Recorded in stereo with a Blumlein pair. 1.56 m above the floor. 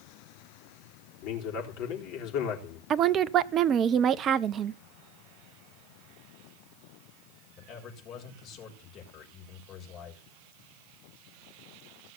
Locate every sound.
1.2 s a man speaking: 40° left, 4.5 m
2.9 s a woman speaking: 30° right, 0.7 m
7.6 s a man speaking: 35° left, 4.5 m